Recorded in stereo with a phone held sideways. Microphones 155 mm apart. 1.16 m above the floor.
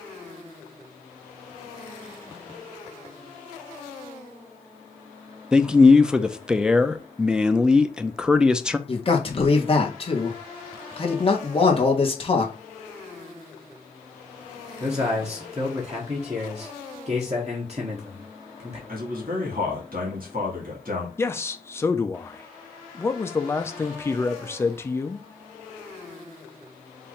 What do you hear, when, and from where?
5.5 s a man speaking: 5° right (ahead or behind), 0.6 m
8.9 s a man speaking: 35° left (ahead or behind), 1.5 m
14.8 s a man speaking: 45° right (ahead or behind), 1.4 m
18.9 s a man speaking: 70° right (ahead or behind), 1.8 m
21.2 s a man speaking: 15° left (ahead or behind), 0.6 m